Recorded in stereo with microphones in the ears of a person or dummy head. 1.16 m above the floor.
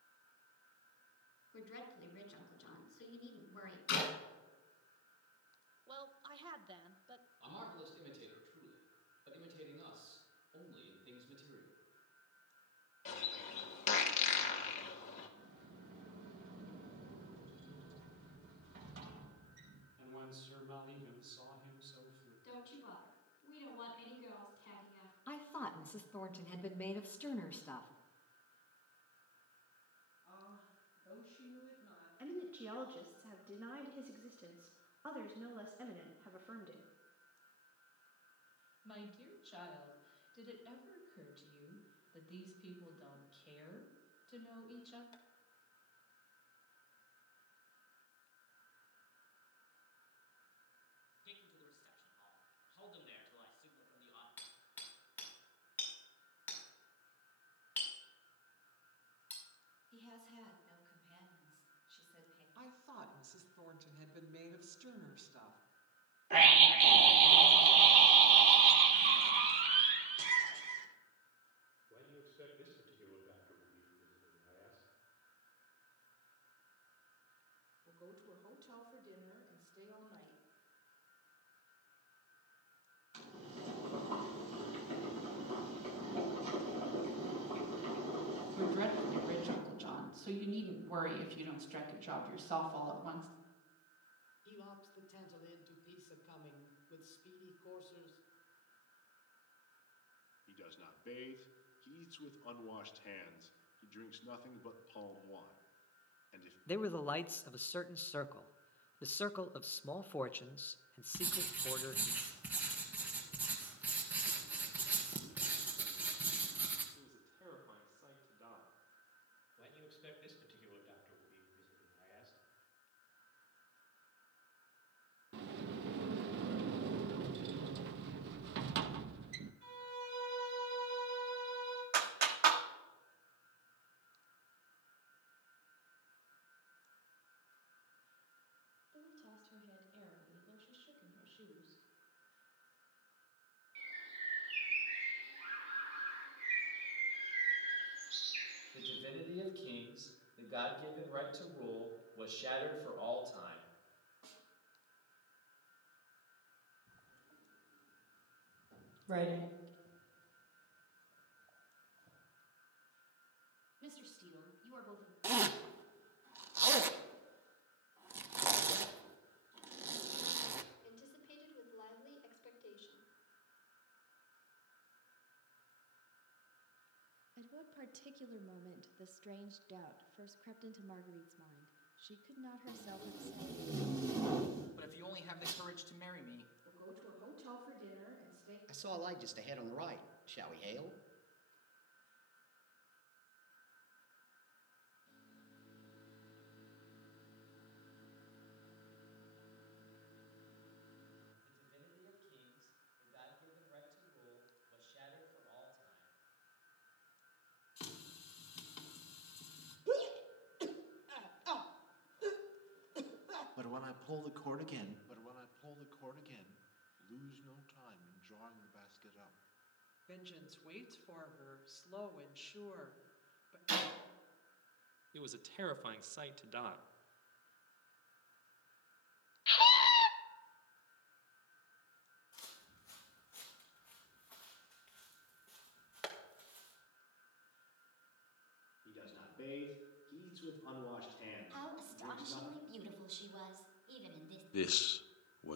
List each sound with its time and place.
1.5 s a woman speaking: 60° left (ahead or behind), 5 m
3.9 s a clap: 55° left (ahead or behind), 6.5 m
5.9 s a woman speaking: 25° right (ahead or behind), 0.8 m
7.4 s a man speaking: 35° right (ahead or behind), 4.5 m
13.1 s a bird: 40° left (ahead or behind), 1.9 m
15.3 s a sliding door: 60° right (ahead or behind), 4 m
20.0 s a man speaking: 25° right (ahead or behind), 7 m
22.4 s a woman speaking: 60° left (ahead or behind), 4.5 m
25.3 s a woman speaking: 10° left (ahead or behind), 1.3 m
30.2 s a woman speaking: 10° left (ahead or behind), 7 m
32.2 s a woman speaking: 10° right (ahead or behind), 1.6 m
38.8 s a woman speaking: centre (ahead or behind), 5.5 m
45.1 s tapping: 25° left (ahead or behind), 1.8 m
51.2 s a man speaking: 60° left (ahead or behind), 5 m
54.4 s hammering: 10° left (ahead or behind), 5.5 m
59.9 s a woman speaking: centre (ahead or behind), 7 m
62.5 s a woman speaking: 85° right, 2 m
66.3 s a scream: 45° right (ahead or behind), 3 m
71.9 s a man speaking: 15° right (ahead or behind), 3.5 m
77.8 s a woman speaking: 20° right (ahead or behind), 3.5 m
83.1 s boiling: 35° right (ahead or behind), 7 m
88.5 s a woman speaking: 40° right (ahead or behind), 5.5 m
94.5 s a man speaking: 45° left (ahead or behind), 4 m
100.5 s a man speaking: 40° left (ahead or behind), 1.6 m
106.7 s a man speaking: 10° left (ahead or behind), 0.5 m
111.1 s writing: 10° right (ahead or behind), 2.5 m
116.9 s a man speaking: 15° right (ahead or behind), 1.7 m
119.6 s a man speaking: centre (ahead or behind), 6.5 m
125.3 s a sliding door: 55° right (ahead or behind), 0.6 m
129.6 s a violin: 50° right (ahead or behind), 5.5 m
131.9 s a clap: 45° right (ahead or behind), 0.9 m
138.9 s a woman speaking: 35° right (ahead or behind), 5.5 m
143.8 s a bird: 35° right (ahead or behind), 4.5 m
148.7 s a man speaking: 20° right (ahead or behind), 5.5 m
154.2 s a snare drum: 80° right, 3 m
156.9 s writing: 60° right (ahead or behind), 3.5 m
163.8 s a woman speaking: 45° right (ahead or behind), 5.5 m
165.2 s a zipper: 10° right (ahead or behind), 0.9 m
170.8 s a woman speaking: 45° left (ahead or behind), 4 m
177.4 s a woman speaking: 40° right (ahead or behind), 0.7 m
182.7 s tape being pulled: 15° right (ahead or behind), 0.8 m
184.8 s a man speaking: 15° left (ahead or behind), 1.2 m
186.7 s a woman speaking: 80° right, 3 m
188.7 s a man speaking: 40° right (ahead or behind), 1.1 m
195.1 s a microwave: 30° left (ahead or behind), 1.6 m
201.4 s a man speaking: 65° right (ahead or behind), 4.5 m
207.8 s a running tap: 35° left (ahead or behind), 2 m
209.9 s a shout: 30° right (ahead or behind), 1.1 m
213.6 s a man speaking: 55° right (ahead or behind), 1.0 m
215.1 s a man speaking: 5° left (ahead or behind), 1.2 m
220.1 s a woman speaking: centre (ahead or behind), 1.4 m
223.7 s a clap: 40° right (ahead or behind), 7 m
225.1 s a man speaking: 35° right (ahead or behind), 0.6 m
229.5 s a scream: 25° left (ahead or behind), 0.8 m
232.3 s footsteps: 25° left (ahead or behind), 4 m; by 236.8 s 15° right (ahead or behind), 4 m
236.0 s tapping: centre (ahead or behind), 1.6 m
238.8 s a man speaking: 25° left (ahead or behind), 2.5 m
241.5 s a woman speaking: 80° right, 4.5 m
244.5 s a man speaking: 80° left, 0.7 m